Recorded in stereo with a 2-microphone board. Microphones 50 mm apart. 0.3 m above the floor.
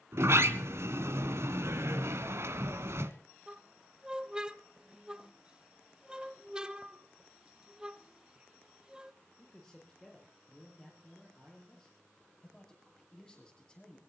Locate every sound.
0.1 s a sliding door: 70° right (ahead or behind), 0.9 m
3.5 s a squeak: 15° right (ahead or behind), 0.6 m
9.4 s a man speaking: 15° left (ahead or behind), 5.5 m
12.4 s a man speaking: 20° left (ahead or behind), 5 m